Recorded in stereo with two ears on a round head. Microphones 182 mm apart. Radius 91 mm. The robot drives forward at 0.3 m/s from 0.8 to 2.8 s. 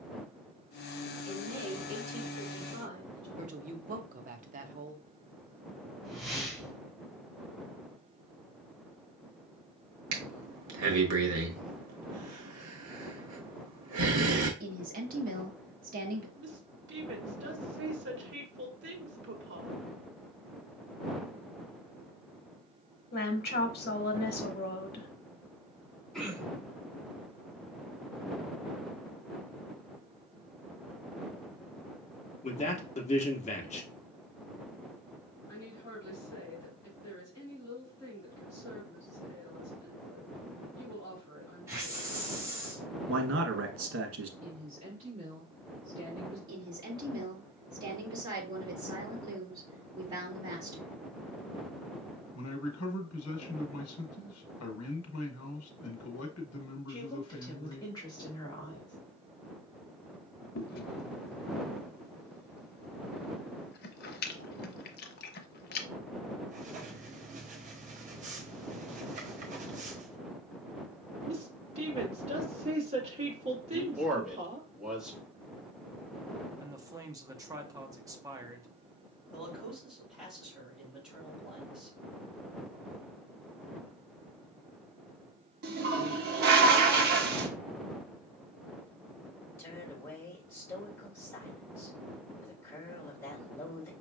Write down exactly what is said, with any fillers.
In May eighteen fifty-five, Virgil, you won't go back to that hole. Heavy breathing. In his empty mill, standing... Miss Stevens does say such hateful things, Papa. Lamb chops a la Nessel Road. With that, the vision vanished. I need hardly say that if there is any little thing that can serve Missus Hale as an invalid, you will offer it, I'm sure. Why not erect statues? In his empty mill, standing in his empty mill, standing beside one of its silent looms, we found the master. When I recovered possession of my senses, I ran to my house and collected the members she of the family. She looked at him with interest in her eyes. Miss Stevens does say such hateful things, the orbit Papa. Was... When the flames of the tripods expired, the Lycosis passes her in maternal blanks. Turned away in stoical silence, with a curl of that loathing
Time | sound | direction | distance
1.2 | a woman speaking | 35° right (ahead or behind) | 2 m
3.4 | a woman speaking | 40° right (ahead or behind) | 0.8 m
6.0 | a whoosh | centre (ahead or behind) | 1.6 m
10.1 | breathing | 85° right | 1.1 m
14.6 | a woman speaking | 45° right (ahead or behind) | 1.2 m
16.4 | a woman speaking | 60° right (ahead or behind) | 1.4 m
23.1 | a woman speaking | 50° left (ahead or behind) | 1.0 m
26.1 | throat clearing | 5° left (ahead or behind) | 2 m
32.4 | a man speaking | 35° left (ahead or behind) | 0.9 m
35.5 | a woman speaking | 15° left (ahead or behind) | 2.5 m
41.7 | a hiss | 15° right (ahead or behind) | 3 m
43.1 | a man speaking | 65° right (ahead or behind) | 1.1 m
44.4 | a woman speaking | 35° right (ahead or behind) | 2 m
46.5 | a woman speaking | 20° right (ahead or behind) | 2.5 m
52.3 | a man speaking | 80° left | 1.0 m
56.9 | a woman speaking | 20° left (ahead or behind) | 1.9 m
60.5 | chewing | 50° left (ahead or behind) | 0.6 m
66.5 | writing | 40° right (ahead or behind) | 1.0 m
71.2 | a woman speaking | 30° right (ahead or behind) | 1.9 m
73.7 | a man speaking | 5° right (ahead or behind) | 1.4 m
76.6 | a man speaking | 15° right (ahead or behind) | 0.8 m
79.3 | a man speaking | 5° right (ahead or behind) | 3 m
85.6 | a toilet flushing | 50° right (ahead or behind) | 0.8 m
89.6 | a woman speaking | 10° left (ahead or behind) | 2 m